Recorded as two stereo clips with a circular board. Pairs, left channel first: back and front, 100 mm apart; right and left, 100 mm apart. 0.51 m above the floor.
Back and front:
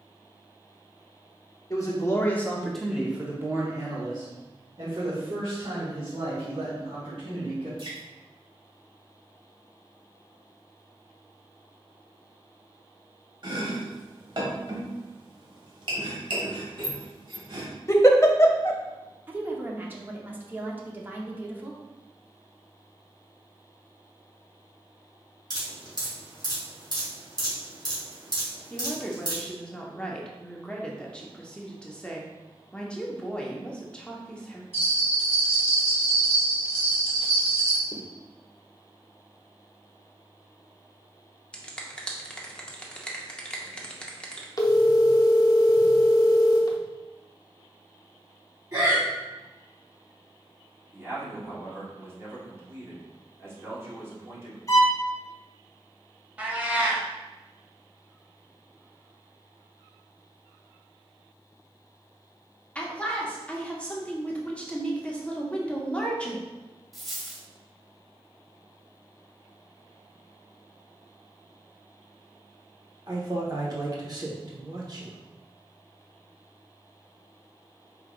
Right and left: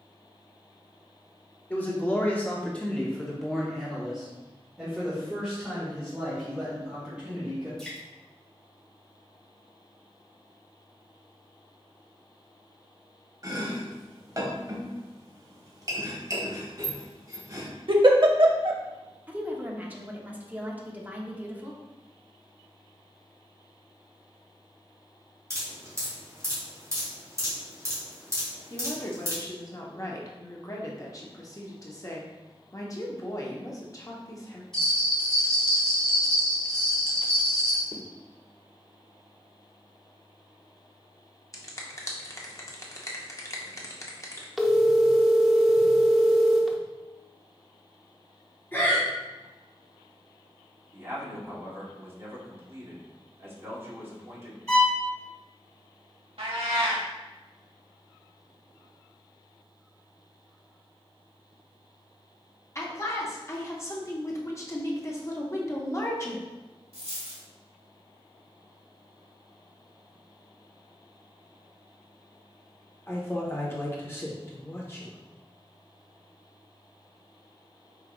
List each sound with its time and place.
1.7 s a man speaking: 150° right, 1.0 m; by 7.7 s 15° left, 2.5 m
7.8 s dripping: 5° right, 1.8 m
13.4 s chopping: 40° left, 1.1 m
17.9 s a giggle: 120° left, 0.5 m
19.3 s a woman speaking: 40° left, 0.7 m
25.5 s dripping: 35° left, 2 m
28.7 s a woman speaking: 105° right, 0.8 m
34.7 s a bell: 5° right, 1.2 m
37.9 s a zipper: 155° right, 0.8 m
41.5 s a finger snap: 110° right, 0.7 m
44.6 s a phone ringing: straight behind, 0.7 m
48.7 s breathing: 30° right, 1.7 m
50.9 s a man speaking: 45° left, 1.5 m
54.7 s a violin: 140° right, 1.4 m
56.4 s a cat meowing: 75° left, 0.9 m
62.8 s a man speaking: 115° right, 0.8 m
66.9 s a dropped coin: 90° left, 1.0 m
73.1 s a man speaking: 30° right, 1.0 m